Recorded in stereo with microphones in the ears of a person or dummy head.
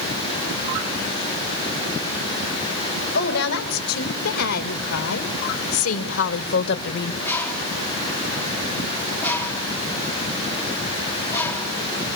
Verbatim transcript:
Oh, now that's too bad, he cried, seeing Polly fold up the wreath.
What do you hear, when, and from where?
3.1 s a woman speaking: 80° left, 4 m; by 7.1 s 50° left (ahead or behind), 0.9 m
7.2 s a bird: 15° left (ahead or behind), 3.5 m